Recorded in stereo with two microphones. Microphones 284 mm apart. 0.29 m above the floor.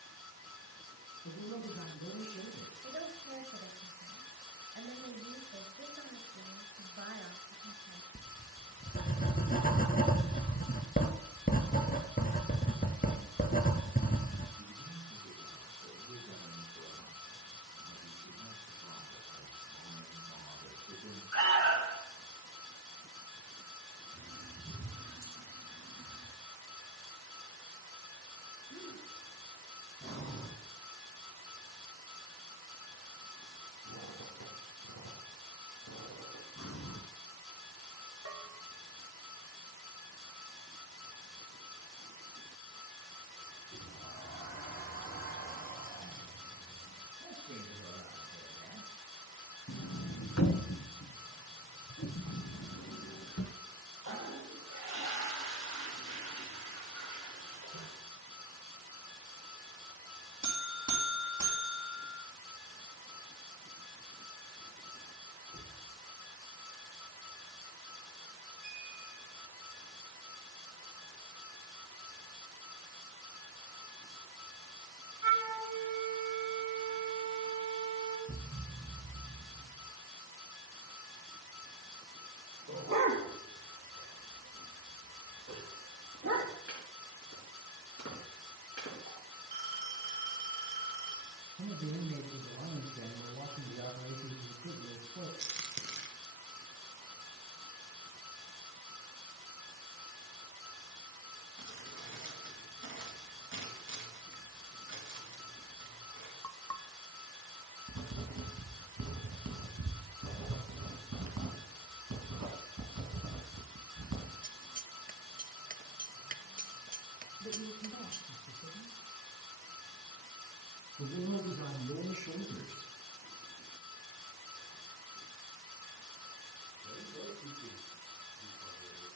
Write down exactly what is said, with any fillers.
Because we don't design very good. They don't care for their consent. And then they use their dishonest feelings to buy off the consent. Some of the inmates of the Lions Den were watching the operations of the prisoners close. But you will come back, Mister Sidney. The world is on your shoulders. Very well, teaching.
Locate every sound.
1.2 s a man speaking: 70° left (ahead or behind), 3.5 m
2.8 s a woman speaking: 45° right (ahead or behind), 1.7 m
8.2 s writing: 30° left (ahead or behind), 1.2 m
14.6 s a man speaking: 15° right (ahead or behind), 8.5 m
21.3 s an alarm: 70° left (ahead or behind), 4.5 m
24.1 s a bird: 10° right (ahead or behind), 8.5 m
28.7 s a gasp: 45° left (ahead or behind), 4 m
30.0 s breathing: 40° left (ahead or behind), 2 m
33.9 s a squeak: 70° left (ahead or behind), 4 m
36.6 s breathing: 55° left (ahead or behind), 0.8 m
38.2 s a bell: 70° left (ahead or behind), 1.2 m
43.7 s a sliding door: 30° left (ahead or behind), 1.9 m
47.2 s a man speaking: 40° right (ahead or behind), 2.5 m
49.7 s a sliding door: 60° left (ahead or behind), 0.9 m
54.0 s a toilet flushing: 50° right (ahead or behind), 4 m
60.4 s a buzzer: 65° right (ahead or behind), 2.0 m
65.5 s a cupboard door: 15° right (ahead or behind), 6.5 m
68.6 s a clink: 5° right (ahead or behind), 5.5 m
75.2 s a flute: 15° right (ahead or behind), 2.5 m
78.3 s a thud: 20° right (ahead or behind), 1.2 m
82.7 s a dog barking: 45° right (ahead or behind), 3 m
86.7 s chopping: 55° left (ahead or behind), 5.5 m
89.5 s a phone ringing: 35° right (ahead or behind), 1.4 m
91.6 s a man speaking: 35° right (ahead or behind), 2 m
95.4 s a crack: 40° right (ahead or behind), 1.1 m
101.6 s crumpling: 45° right (ahead or behind), 2.5 m
106.4 s knocking: 10° left (ahead or behind), 0.7 m
107.9 s writing: 70° right (ahead or behind), 2.5 m
114.4 s scissors: 30° right (ahead or behind), 0.5 m
117.4 s a woman speaking: 40° left (ahead or behind), 1.2 m
121.0 s a man speaking: 55° left (ahead or behind), 3 m
126.8 s a man speaking: centre (ahead or behind), 2.5 m